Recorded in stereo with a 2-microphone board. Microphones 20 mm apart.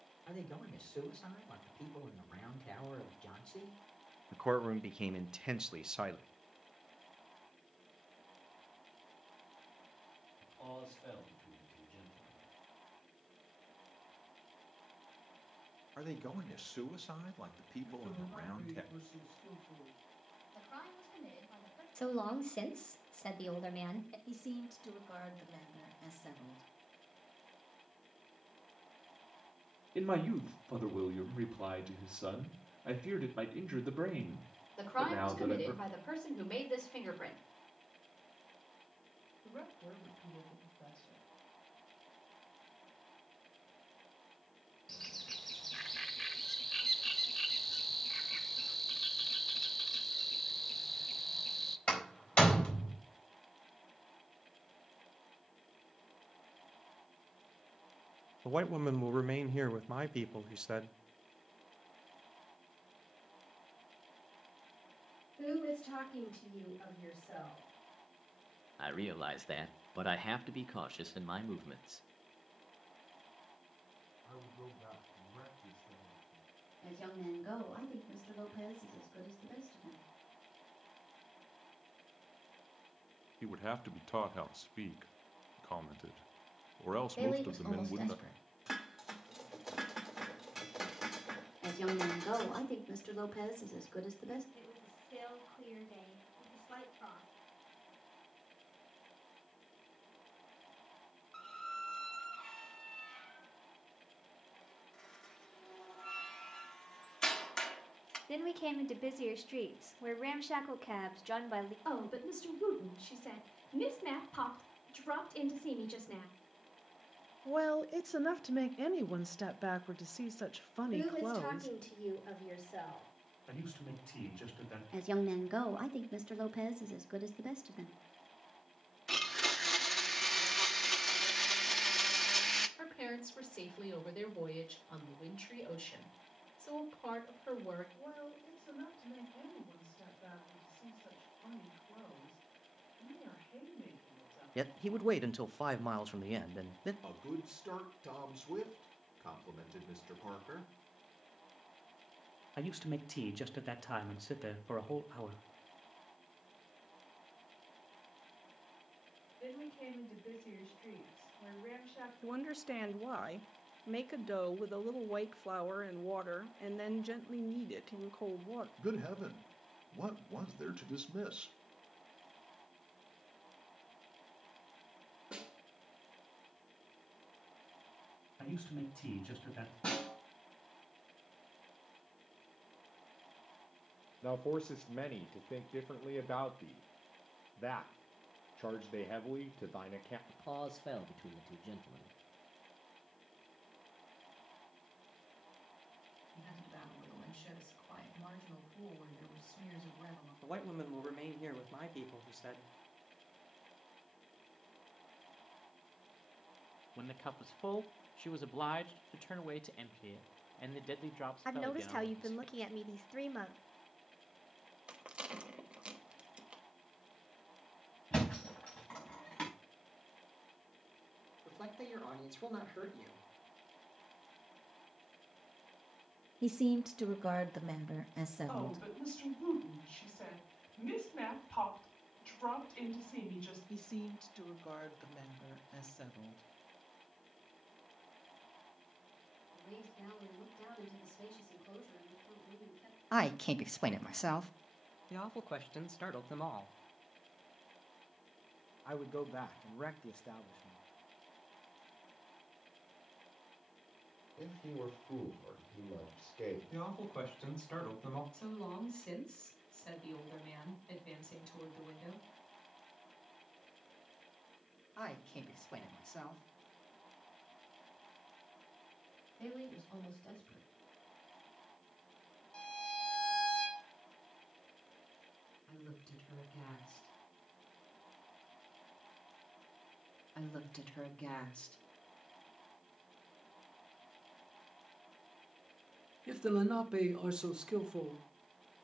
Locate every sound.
0.3 s a man speaking: 65° left (ahead or behind), 3 m
4.3 s a man speaking: 35° right (ahead or behind), 0.5 m
10.4 s a man speaking: 75° left (ahead or behind), 6.5 m
16.0 s a man speaking: 10° left (ahead or behind), 1.0 m
17.8 s a man speaking: 80° left, 5.5 m
20.5 s a woman speaking: 80° left, 4 m
21.9 s a woman speaking: 55° left (ahead or behind), 1.4 m
24.3 s a woman speaking: 10° left (ahead or behind), 2 m
29.9 s a man speaking: 50° right (ahead or behind), 1.3 m
34.8 s a woman speaking: 65° left (ahead or behind), 3.5 m
39.4 s a woman speaking: 80° left, 4 m
44.9 s a bird: 15° left (ahead or behind), 0.7 m
51.9 s a door slam: 80° left, 4.5 m
58.5 s a man speaking: 40° right (ahead or behind), 0.5 m
65.4 s a woman speaking: 75° left (ahead or behind), 4.5 m
68.8 s a man speaking: 20° right (ahead or behind), 0.5 m
74.2 s a man speaking: 65° left (ahead or behind), 6 m
76.8 s a woman speaking: 60° left (ahead or behind), 4 m
83.4 s a man speaking: 10° left (ahead or behind), 0.5 m
87.2 s a woman speaking: 75° left (ahead or behind), 3 m
88.7 s dishes clattering: 15° right (ahead or behind), 0.9 m
91.6 s a woman speaking: 55° left (ahead or behind), 2.5 m
94.5 s a woman speaking: 85° left, 5 m
101.3 s a squeak: 35° left (ahead or behind), 1.0 m
108.3 s a woman speaking: centre (ahead or behind), 1.1 m
111.8 s a woman speaking: 75° left (ahead or behind), 2.5 m
117.5 s a woman speaking: 5° left (ahead or behind), 0.6 m
120.9 s a woman speaking: 55° left (ahead or behind), 2.5 m
123.5 s a man speaking: 75° left (ahead or behind), 3.5 m
124.9 s a woman speaking: 50° right (ahead or behind), 1.0 m
129.1 s a blender: 10° left (ahead or behind), 0.7 m
132.8 s a woman speaking: 65° left (ahead or behind), 3.5 m
137.9 s a woman speaking: 80° left, 5.5 m
144.6 s a man speaking: 5° right (ahead or behind), 0.5 m
147.0 s a man speaking: 40° right (ahead or behind), 1.2 m
152.6 s a man speaking: centre (ahead or behind), 1.0 m
159.4 s a woman speaking: 65° left (ahead or behind), 4 m
162.2 s a woman speaking: 5° right (ahead or behind), 0.5 m
168.8 s a man speaking: 60° right (ahead or behind), 1.0 m
175.3 s a snare drum: 55° right (ahead or behind), 1.6 m
178.4 s a man speaking: 65° left (ahead or behind), 5 m
179.8 s a snare drum: 85° left, 6 m
184.2 s a man speaking: 50° left (ahead or behind), 0.5 m
190.3 s a man speaking: 25° left (ahead or behind), 0.6 m
196.3 s a woman speaking: 85° left, 7 m
200.4 s a man speaking: 10° left (ahead or behind), 1.0 m
207.0 s a man speaking: 55° left (ahead or behind), 0.7 m
211.4 s a woman speaking: 30° left (ahead or behind), 0.6 m
214.9 s a rattle: 75° right (ahead or behind), 0.8 m
218.1 s a thud: 80° left, 5 m
221.4 s a man speaking: 10° right (ahead or behind), 2.5 m
226.4 s a woman speaking: 25° right (ahead or behind), 0.6 m
228.5 s a woman speaking: 85° left, 7 m
233.7 s a woman speaking: 40° left (ahead or behind), 1.2 m
239.5 s a woman speaking: 75° left (ahead or behind), 5 m
243.1 s a man speaking: 20° left (ahead or behind), 0.6 m
245.1 s a man speaking: 45° left (ahead or behind), 0.7 m
248.8 s a man speaking: 55° left (ahead or behind), 0.8 m
254.4 s a man speaking: 65° left (ahead or behind), 3 m
256.7 s a man speaking: 70° left (ahead or behind), 3.5 m
258.3 s a woman speaking: 60° left (ahead or behind), 4 m
265.0 s a man speaking: 40° left (ahead or behind), 1.8 m
269.4 s a woman speaking: 65° left (ahead or behind), 5 m
272.5 s a violin: 60° left (ahead or behind), 3 m
275.7 s a woman speaking: 60° left (ahead or behind), 4.5 m
280.4 s a woman speaking: 70° left (ahead or behind), 1.6 m
286.3 s a man speaking: 45° right (ahead or behind), 1.2 m